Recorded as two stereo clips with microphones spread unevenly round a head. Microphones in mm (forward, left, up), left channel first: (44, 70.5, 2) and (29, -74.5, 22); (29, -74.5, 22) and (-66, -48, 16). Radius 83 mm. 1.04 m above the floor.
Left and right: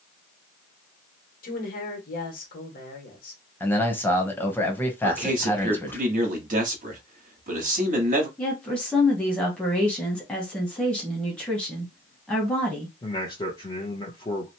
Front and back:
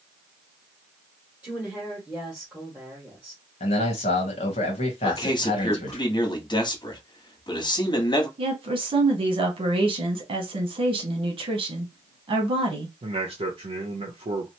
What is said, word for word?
To inherit, yes. Colbert, yes. And then I saw that over every facet, her case appeared pretty nearly desperate, but as seamen never... Yet for some of these operations, as sensation and nutrition, our body... The next afternoon, at four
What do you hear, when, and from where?
1.4 s a woman speaking: 85° left, 1.2 m
3.6 s a man speaking: 10° left, 0.9 m
5.0 s a man speaking: 60° right, 1.2 m
8.4 s a woman speaking: 160° left, 1.1 m
13.0 s a man speaking: 145° left, 0.6 m